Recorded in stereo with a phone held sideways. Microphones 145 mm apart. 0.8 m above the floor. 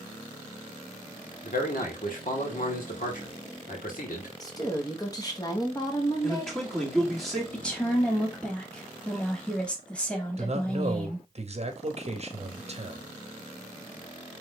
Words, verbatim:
The very night which followed Marnie's departure, I proceeded... Still, you go to Schlangenbad Monday? In a twinkling, you'll be safe. You turn and look back, when thou hearest the sound Do of my name. Do not know the exact location of the town.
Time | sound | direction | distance
1.4 | a man speaking | 70° left (ahead or behind) | 1.7 m
4.4 | a woman speaking | 25° left (ahead or behind) | 1.0 m
6.2 | a man speaking | 5° left (ahead or behind) | 1.5 m
7.5 | a woman speaking | 5° left (ahead or behind) | 1.6 m
10.4 | a man speaking | 45° right (ahead or behind) | 0.8 m